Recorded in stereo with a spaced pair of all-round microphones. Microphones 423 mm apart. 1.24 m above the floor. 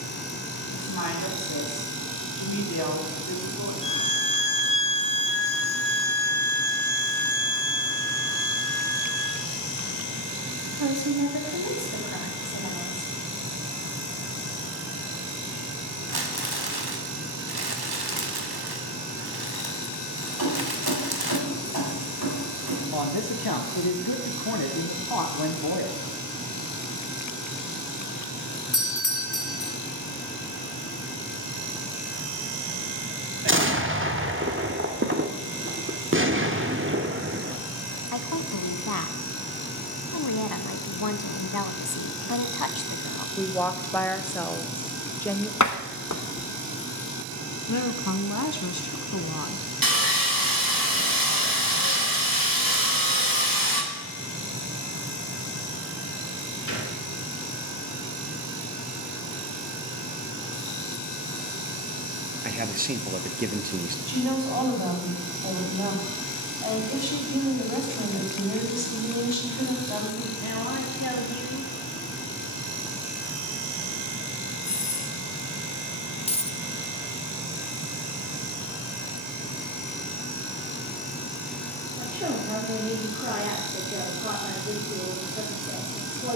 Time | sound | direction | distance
0.7 | a woman speaking | 75° left (ahead or behind) | 2.0 m
3.8 | a violin | 50° right (ahead or behind) | 6 m
10.6 | a woman speaking | 80° right | 2.5 m
16.1 | crumpling | 65° right (ahead or behind) | 1.4 m
20.4 | keys jangling | 60° right (ahead or behind) | 5 m
22.9 | a man speaking | 65° left (ahead or behind) | 1.0 m
28.7 | a doorbell | 45° left (ahead or behind) | 1.4 m
33.5 | an explosion | 30° right (ahead or behind) | 0.9 m
38.1 | a woman speaking | 60° left (ahead or behind) | 0.8 m
43.4 | a woman speaking | 5° left (ahead or behind) | 0.8 m
45.6 | a door slam | 45° left (ahead or behind) | 0.8 m
47.7 | a woman speaking | 45° left (ahead or behind) | 0.6 m
49.8 | sawing | 55° right (ahead or behind) | 2.0 m
56.7 | a thud | 30° left (ahead or behind) | 5.5 m
62.4 | a man speaking | 20° right (ahead or behind) | 0.8 m
64.1 | a woman speaking | 80° left | 3.5 m
70.3 | a woman speaking | 65° left (ahead or behind) | 2.5 m
74.6 | a doorbell | 55° left (ahead or behind) | 2.5 m
76.3 | a dropped coin | 15° left (ahead or behind) | 0.5 m
82.0 | a woman speaking | 20° right (ahead or behind) | 2.5 m